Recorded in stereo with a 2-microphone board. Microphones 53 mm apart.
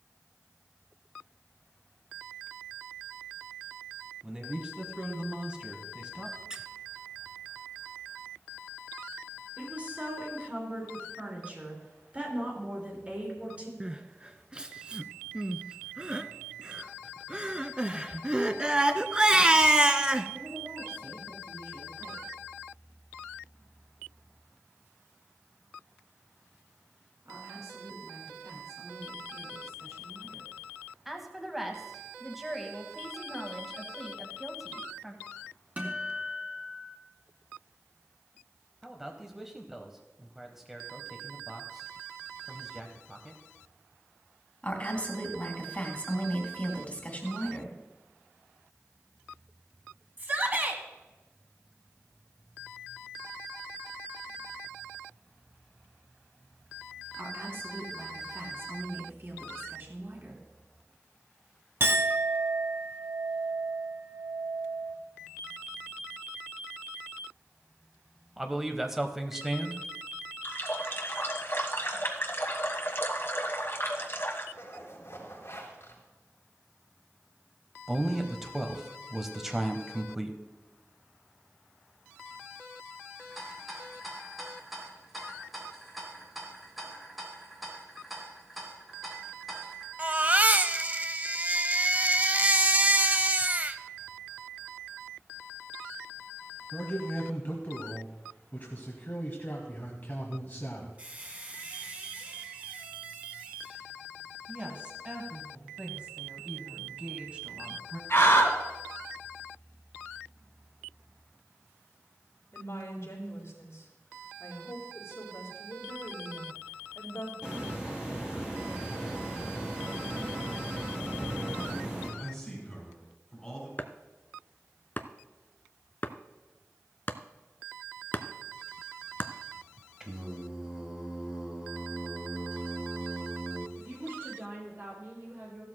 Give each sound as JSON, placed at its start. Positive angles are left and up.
{"t": 4.2, "sound": "a man speaking", "side_deg": -20, "distance_m": 1.5}
{"t": 6.5, "sound": "a squeak", "side_deg": -15, "distance_m": 0.7}
{"t": 9.6, "sound": "a woman speaking", "side_deg": -25, "distance_m": 3.5}
{"t": 13.8, "sound": "crying", "side_deg": -15, "distance_m": 0.7}
{"t": 20.3, "sound": "a woman speaking", "side_deg": -60, "distance_m": 4.0}
{"t": 27.2, "sound": "a woman speaking", "side_deg": -75, "distance_m": 5.5}
{"t": 31.1, "sound": "a woman speaking", "side_deg": 0, "distance_m": 1.5}
{"t": 35.8, "sound": "a guitar", "side_deg": -25, "distance_m": 2.5}
{"t": 38.8, "sound": "a man speaking", "side_deg": -5, "distance_m": 1.1}
{"t": 44.6, "sound": "a woman speaking", "side_deg": 30, "distance_m": 2.0}
{"t": 50.2, "sound": "a shout", "side_deg": -35, "distance_m": 1.7}
{"t": 57.2, "sound": "a woman speaking", "side_deg": -45, "distance_m": 3.0}
{"t": 61.8, "sound": "a clink", "side_deg": -50, "distance_m": 1.0}
{"t": 68.4, "sound": "a man speaking", "side_deg": -5, "distance_m": 1.0}
{"t": 70.4, "sound": "a running tap", "side_deg": 50, "distance_m": 1.3}
{"t": 74.5, "sound": "a zipper", "side_deg": 50, "distance_m": 4.5}
{"t": 77.9, "sound": "a man speaking", "side_deg": -5, "distance_m": 1.0}
{"t": 83.2, "sound": "a rattle", "side_deg": 0, "distance_m": 3.0}
{"t": 90.0, "sound": "a baby crying", "side_deg": -30, "distance_m": 0.5}
{"t": 96.7, "sound": "a man speaking", "side_deg": 35, "distance_m": 1.4}
{"t": 101.0, "sound": "a squeak", "side_deg": -25, "distance_m": 1.5}
{"t": 104.5, "sound": "a woman speaking", "side_deg": -25, "distance_m": 1.5}
{"t": 108.1, "sound": "a scream", "side_deg": 55, "distance_m": 2.5}
{"t": 112.5, "sound": "a woman speaking", "side_deg": 60, "distance_m": 4.0}
{"t": 117.4, "sound": "a hiss", "side_deg": -15, "distance_m": 4.0}
{"t": 122.2, "sound": "a man speaking", "side_deg": 10, "distance_m": 6.5}
{"t": 123.8, "sound": "chopping", "side_deg": 35, "distance_m": 0.6}
{"t": 130.0, "sound": "singing", "side_deg": -15, "distance_m": 1.6}
{"t": 133.8, "sound": "a woman speaking", "side_deg": -45, "distance_m": 6.5}